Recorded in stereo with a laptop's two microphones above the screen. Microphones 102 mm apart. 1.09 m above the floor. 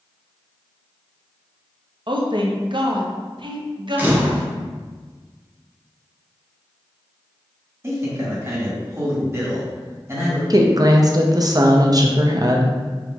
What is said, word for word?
Oh, thank God. Thank God. I think I'm a kind of holy biddle, and I would Kate glanced at the sun and shook her head.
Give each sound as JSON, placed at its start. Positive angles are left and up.
{"t": 2.1, "sound": "a woman speaking", "side_deg": -55, "distance_m": 0.6}
{"t": 4.0, "sound": "a camera shutter", "side_deg": -20, "distance_m": 0.5}
{"t": 7.8, "sound": "a man speaking", "side_deg": -30, "distance_m": 1.9}
{"t": 10.5, "sound": "a woman speaking", "side_deg": -40, "distance_m": 0.5}